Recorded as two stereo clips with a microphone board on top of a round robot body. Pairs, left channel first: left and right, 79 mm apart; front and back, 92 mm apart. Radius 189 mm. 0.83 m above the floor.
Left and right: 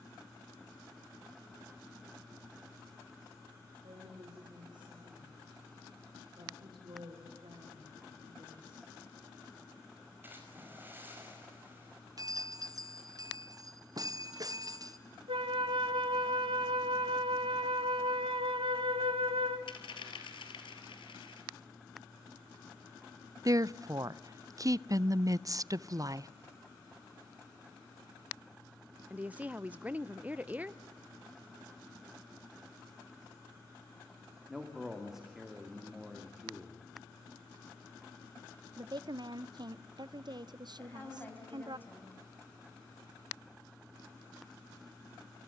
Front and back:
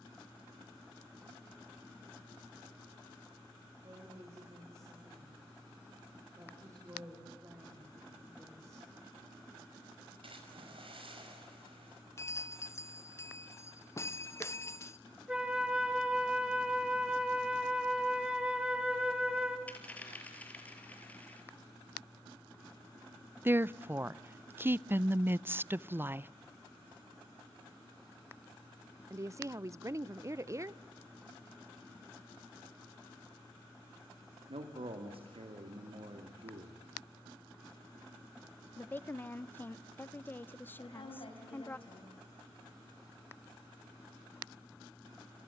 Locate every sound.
3.8 s a woman speaking: 120° right, 5 m
10.2 s a splash: 155° right, 5.5 m
12.2 s a bell: 55° right, 1.4 m
15.3 s a flute: 100° right, 0.5 m
19.7 s a dropped coin: 75° left, 2.5 m
23.4 s a woman speaking: 120° right, 0.6 m
29.1 s a woman speaking: 150° right, 0.8 m
34.5 s a man speaking: 175° right, 2.5 m
38.8 s a woman speaking: 70° right, 0.6 m
40.8 s a woman speaking: 20° left, 7 m